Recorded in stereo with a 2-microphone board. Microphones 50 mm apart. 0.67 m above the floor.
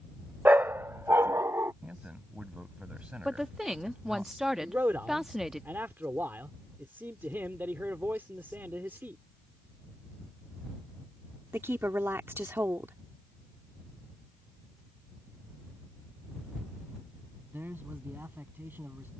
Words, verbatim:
Hansen would vote for their senator. But the thing, once started, on, fascinated. And after a while, it seemed to him that he heard a voice in the sand at his feet. The keeper relaxed his hold. Theirs was the affectation of respect.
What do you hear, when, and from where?
0.5 s a dog barking: 40° right (ahead or behind); by 1.7 s 75° right (ahead or behind)
1.8 s a man speaking: 30° right (ahead or behind)
3.2 s a woman speaking: 10° right (ahead or behind)
4.6 s a man speaking: 45° right (ahead or behind)
11.5 s a woman speaking: 60° right (ahead or behind)
17.5 s a man speaking: 45° right (ahead or behind)